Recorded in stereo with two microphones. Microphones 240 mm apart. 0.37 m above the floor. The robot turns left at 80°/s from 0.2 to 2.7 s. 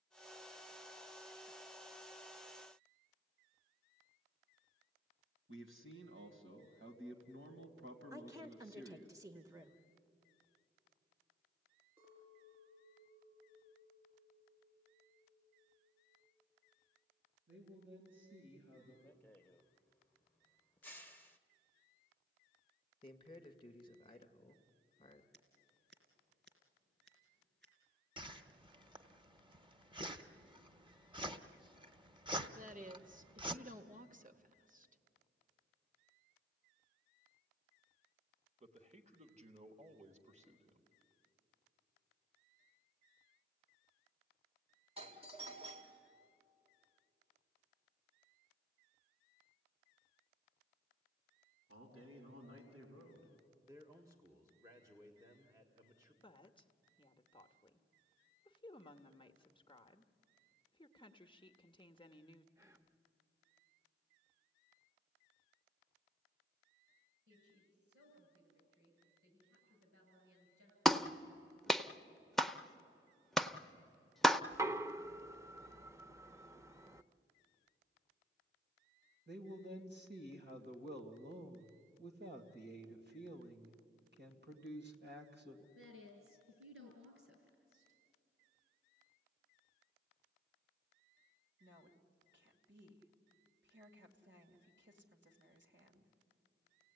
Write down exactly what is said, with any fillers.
We have seen also how the abnormal proper I motion can't of undertake to Sirius. see him through. They will then see how the There you go. The imperative duties of Idaho are That is, if you don't walk so fast. But the hatred of Juno always pursued him. All day and all night they rode. Their own schools graduate them at a mature... But, he added thoughtfully, a few among them might subscribe. If your country sheet contains any new... He achieved so complete a victory that he captured the Babylonians' general... They will then see how the will alone, without the aid of feeling, can produce acts of... That is, if you don't walk so fast. No, it can't be. Pierre kept saying as he kissed Princess Mary's hand.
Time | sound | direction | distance
5.5 | a man speaking | 55° right (ahead or behind) | 2.5 m
8.1 | a woman speaking | 15° right (ahead or behind) | 1.0 m
12.0 | a clink | 20° right (ahead or behind) | 8.5 m
17.5 | a man speaking | 55° right (ahead or behind) | 7 m
19.0 | a rattle | 10° left (ahead or behind) | 1.1 m
23.0 | a man speaking | 20° left (ahead or behind) | 1.5 m
25.3 | scissors | 55° right (ahead or behind) | 3 m
28.2 | a whoosh | 20° right (ahead or behind) | 0.9 m
32.5 | a woman speaking | 35° right (ahead or behind) | 1.1 m
38.6 | a man speaking | 30° right (ahead or behind) | 1.3 m
45.0 | a doorbell | 25° right (ahead or behind) | 2 m
51.7 | a man speaking | 70° right (ahead or behind) | 4.5 m
53.6 | a man speaking | 15° right (ahead or behind) | 1.6 m
56.2 | a woman speaking | 20° left (ahead or behind) | 0.9 m
62.5 | whispering | 10° right (ahead or behind) | 0.9 m
67.3 | a woman speaking | 70° right (ahead or behind) | 8.5 m
70.8 | a clap | centre (ahead or behind) | 0.6 m
74.5 | knocking | 10° right (ahead or behind) | 0.7 m
79.3 | a man speaking | 45° right (ahead or behind) | 2 m
85.8 | a woman speaking | 60° right (ahead or behind) | 5.5 m
91.6 | a woman speaking | 50° right (ahead or behind) | 2 m